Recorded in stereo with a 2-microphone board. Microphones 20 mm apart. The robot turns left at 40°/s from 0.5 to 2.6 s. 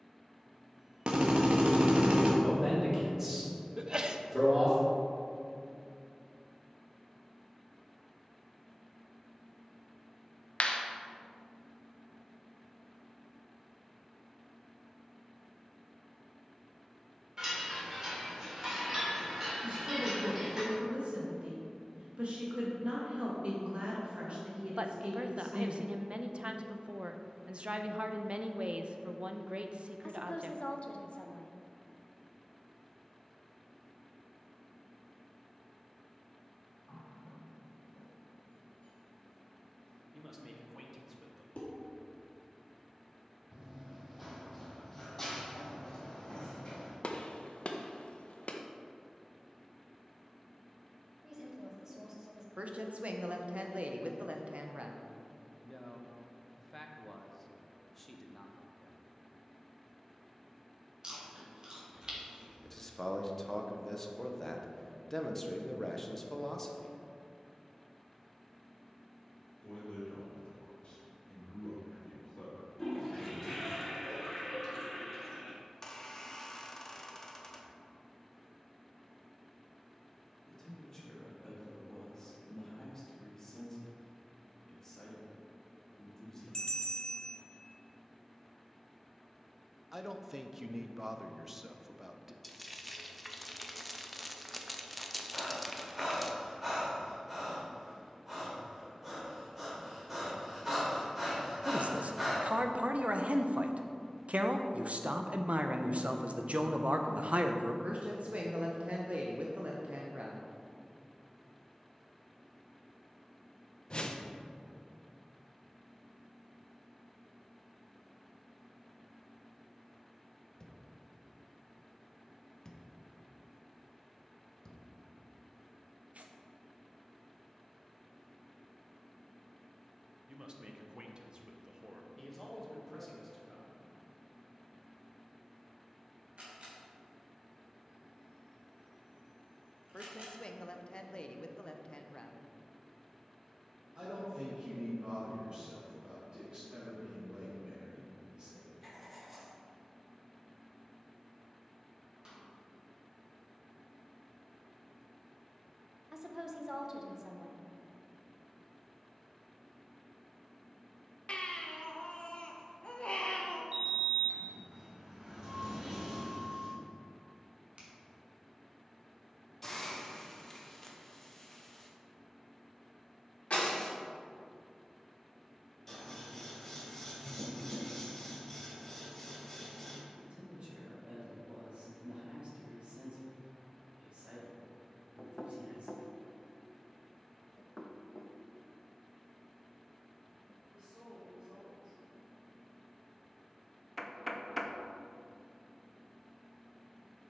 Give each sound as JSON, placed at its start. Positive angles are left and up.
{"t": 1.1, "sound": "a drill", "azimuth_deg": -55, "distance_m": 1.1}
{"t": 2.4, "sound": "a man speaking", "side_deg": -10, "distance_m": 2.5}
{"t": 3.8, "sound": "a sneeze", "side_deg": -35, "distance_m": 0.5}
{"t": 10.6, "sound": "a clap", "side_deg": 65, "distance_m": 0.7}
{"t": 17.4, "sound": "a chime", "side_deg": -25, "distance_m": 2.5}
{"t": 19.6, "sound": "a woman speaking", "side_deg": -65, "distance_m": 1.8}
{"t": 24.8, "sound": "a woman speaking", "side_deg": -55, "distance_m": 0.5}
{"t": 30.0, "sound": "a woman speaking", "side_deg": 60, "distance_m": 0.6}
{"t": 36.9, "sound": "a running tap", "side_deg": 70, "distance_m": 1.3}
{"t": 40.1, "sound": "a man speaking", "side_deg": -15, "distance_m": 1.1}
{"t": 41.6, "sound": "dishes clattering", "side_deg": 80, "distance_m": 1.7}
{"t": 43.5, "sound": "running footsteps", "side_deg": -25, "distance_m": 1.8}
{"t": 47.0, "sound": "a gunshot", "side_deg": 60, "distance_m": 0.6}
{"t": 51.2, "sound": "a woman speaking", "side_deg": -25, "distance_m": 1.4}
{"t": 52.6, "sound": "a woman speaking", "side_deg": -85, "distance_m": 0.7}
{"t": 55.6, "sound": "a man speaking", "side_deg": 5, "distance_m": 0.8}
{"t": 61.0, "sound": "chewing", "side_deg": -35, "distance_m": 1.5}
{"t": 62.6, "sound": "a man speaking", "side_deg": 15, "distance_m": 0.7}
{"t": 69.6, "sound": "a man speaking", "side_deg": 65, "distance_m": 3.0}
{"t": 72.8, "sound": "a toilet flushing", "side_deg": 10, "distance_m": 2.5}
{"t": 75.6, "sound": "a squeak", "side_deg": 25, "distance_m": 0.8}
{"t": 80.5, "sound": "a man speaking", "side_deg": 20, "distance_m": 2.0}
{"t": 86.5, "sound": "a bell", "side_deg": 35, "distance_m": 0.7}
{"t": 89.9, "sound": "a man speaking", "side_deg": -10, "distance_m": 0.5}
{"t": 92.4, "sound": "frying", "side_deg": 0, "distance_m": 0.5}
{"t": 95.3, "sound": "breathing", "side_deg": -15, "distance_m": 2.5}
{"t": 101.7, "sound": "a man speaking", "side_deg": -80, "distance_m": 0.6}
{"t": 107.8, "sound": "a woman speaking", "side_deg": -80, "distance_m": 0.7}
{"t": 113.9, "sound": "a whoosh", "side_deg": 45, "distance_m": 0.6}
{"t": 120.6, "sound": "a thud", "side_deg": 30, "distance_m": 0.6}
{"t": 126.1, "sound": "tearing paper", "side_deg": -80, "distance_m": 0.5}
{"t": 130.3, "sound": "a man speaking", "side_deg": -40, "distance_m": 0.8}
{"t": 132.2, "sound": "a man speaking", "side_deg": 10, "distance_m": 1.4}
{"t": 136.4, "sound": "a camera shutter", "side_deg": -75, "distance_m": 2.5}
{"t": 139.9, "sound": "a woman speaking", "side_deg": 40, "distance_m": 0.6}
{"t": 143.9, "sound": "a man speaking", "side_deg": -45, "distance_m": 1.3}
{"t": 148.8, "sound": "writing", "side_deg": -5, "distance_m": 1.4}
{"t": 152.2, "sound": "a snare drum", "side_deg": -30, "distance_m": 2.0}
{"t": 156.1, "sound": "a woman speaking", "side_deg": -25, "distance_m": 0.8}
{"t": 161.3, "sound": "a baby crying", "side_deg": 50, "distance_m": 0.8}
{"t": 163.7, "sound": "a sliding door", "side_deg": -30, "distance_m": 1.7}
{"t": 167.8, "sound": "a finger snap", "side_deg": -60, "distance_m": 1.8}
{"t": 169.6, "sound": "a hiss", "side_deg": 15, "distance_m": 0.9}
{"t": 173.5, "sound": "breaking glass", "side_deg": 65, "distance_m": 1.6}
{"t": 175.9, "sound": "scissors", "side_deg": 15, "distance_m": 1.5}
{"t": 180.2, "sound": "a man speaking", "side_deg": -55, "distance_m": 2.5}
{"t": 185.2, "sound": "knocking", "side_deg": 15, "distance_m": 0.6}
{"t": 190.7, "sound": "a woman speaking", "side_deg": -35, "distance_m": 2.0}
{"t": 194.0, "sound": "knocking", "side_deg": 0, "distance_m": 0.5}